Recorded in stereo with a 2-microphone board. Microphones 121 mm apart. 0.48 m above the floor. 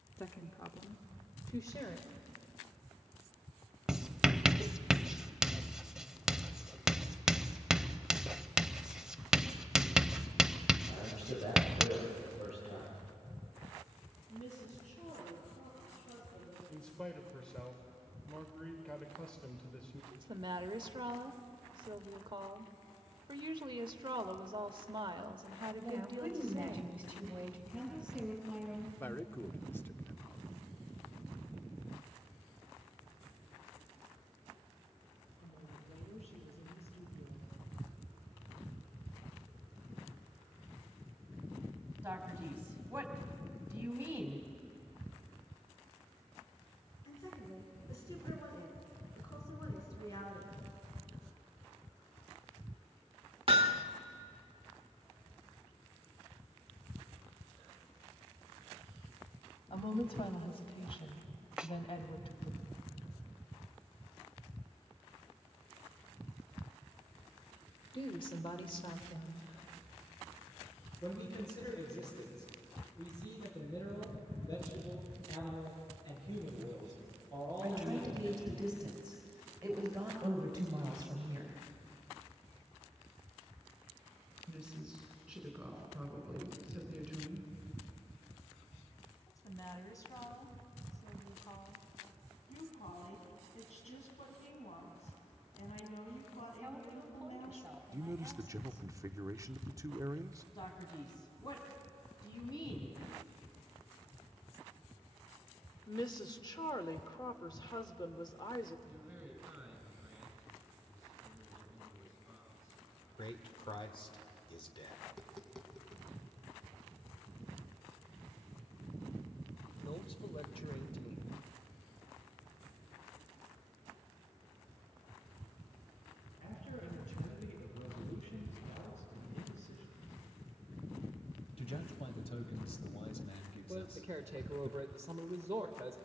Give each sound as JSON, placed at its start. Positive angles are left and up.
{"t": 0.2, "sound": "a woman speaking", "side_deg": 20, "distance_m": 0.8}
{"t": 3.9, "sound": "writing", "side_deg": -5, "distance_m": 0.6}
{"t": 10.9, "sound": "a man speaking", "side_deg": 60, "distance_m": 9.5}
{"t": 14.3, "sound": "a woman speaking", "side_deg": 75, "distance_m": 8.5}
{"t": 16.7, "sound": "a man speaking", "side_deg": 5, "distance_m": 1.9}
{"t": 20.1, "sound": "a woman speaking", "side_deg": -40, "distance_m": 1.3}
{"t": 25.8, "sound": "a woman speaking", "side_deg": -15, "distance_m": 3.0}
{"t": 27.7, "sound": "a woman speaking", "side_deg": -5, "distance_m": 8.5}
{"t": 29.0, "sound": "a man speaking", "side_deg": 20, "distance_m": 0.7}
{"t": 35.4, "sound": "a woman speaking", "side_deg": 60, "distance_m": 5.5}
{"t": 42.0, "sound": "a man speaking", "side_deg": -20, "distance_m": 3.5}
{"t": 47.0, "sound": "a woman speaking", "side_deg": 25, "distance_m": 5.0}
{"t": 53.5, "sound": "hammering", "side_deg": -50, "distance_m": 1.1}
{"t": 59.7, "sound": "a woman speaking", "side_deg": 50, "distance_m": 2.5}
{"t": 61.6, "sound": "a snare drum", "side_deg": -10, "distance_m": 0.7}
{"t": 67.9, "sound": "a woman speaking", "side_deg": 45, "distance_m": 2.0}
{"t": 71.0, "sound": "a man speaking", "side_deg": 30, "distance_m": 7.0}
{"t": 77.6, "sound": "a woman speaking", "side_deg": -15, "distance_m": 3.0}
{"t": 84.5, "sound": "a woman speaking", "side_deg": -10, "distance_m": 4.5}
{"t": 89.3, "sound": "a woman speaking", "side_deg": 30, "distance_m": 3.0}
{"t": 92.5, "sound": "a woman speaking", "side_deg": 70, "distance_m": 5.0}
{"t": 96.6, "sound": "a woman speaking", "side_deg": -15, "distance_m": 4.0}
{"t": 97.9, "sound": "a man speaking", "side_deg": -25, "distance_m": 0.7}
{"t": 100.5, "sound": "a man speaking", "side_deg": 35, "distance_m": 3.5}
{"t": 105.9, "sound": "a woman speaking", "side_deg": 35, "distance_m": 1.3}
{"t": 108.9, "sound": "a man speaking", "side_deg": -10, "distance_m": 4.5}
{"t": 113.2, "sound": "a man speaking", "side_deg": 45, "distance_m": 1.8}
{"t": 115.0, "sound": "tapping", "side_deg": 5, "distance_m": 2.0}
{"t": 119.8, "sound": "a man speaking", "side_deg": 50, "distance_m": 1.7}
{"t": 126.4, "sound": "a man speaking", "side_deg": 80, "distance_m": 6.0}
{"t": 131.6, "sound": "a man speaking", "side_deg": 55, "distance_m": 2.5}
{"t": 133.7, "sound": "a man speaking", "side_deg": -25, "distance_m": 1.2}